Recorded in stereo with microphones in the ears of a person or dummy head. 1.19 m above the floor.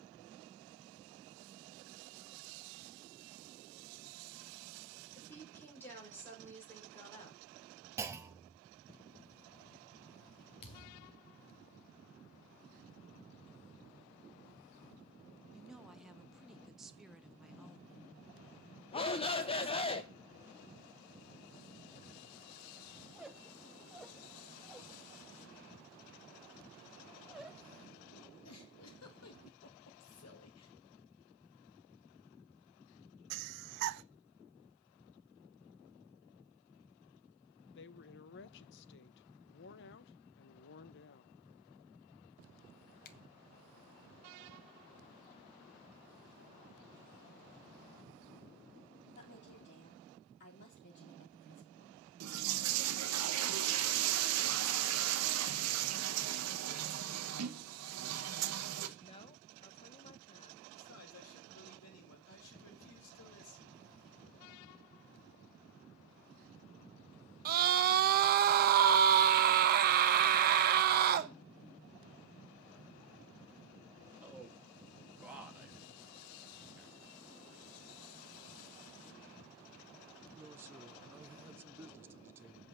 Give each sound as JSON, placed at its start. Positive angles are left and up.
{"t": 5.2, "sound": "a woman speaking", "side_deg": 10, "distance_m": 4.5}
{"t": 8.0, "sound": "a clunk", "side_deg": -10, "distance_m": 0.7}
{"t": 10.6, "sound": "a thud", "side_deg": 30, "distance_m": 0.7}
{"t": 15.5, "sound": "a woman speaking", "side_deg": -5, "distance_m": 0.6}
{"t": 18.9, "sound": "a shout", "side_deg": 30, "distance_m": 1.1}
{"t": 23.1, "sound": "a squeak", "side_deg": 0, "distance_m": 0.7}
{"t": 28.4, "sound": "a giggle", "side_deg": 85, "distance_m": 1.5}
{"t": 33.3, "sound": "breathing", "side_deg": -60, "distance_m": 0.6}
{"t": 37.8, "sound": "a woman speaking", "side_deg": 65, "distance_m": 0.7}
{"t": 43.0, "sound": "a finger snap", "side_deg": 55, "distance_m": 0.8}
{"t": 49.1, "sound": "a woman speaking", "side_deg": 55, "distance_m": 2.0}
{"t": 52.2, "sound": "a toilet flushing", "side_deg": -80, "distance_m": 1.1}
{"t": 59.0, "sound": "a woman speaking", "side_deg": 30, "distance_m": 1.0}
{"t": 60.7, "sound": "a man speaking", "side_deg": 80, "distance_m": 3.0}
{"t": 67.5, "sound": "a scream", "side_deg": -45, "distance_m": 1.0}
{"t": 74.2, "sound": "a man speaking", "side_deg": -10, "distance_m": 2.5}
{"t": 80.3, "sound": "a man speaking", "side_deg": -15, "distance_m": 0.7}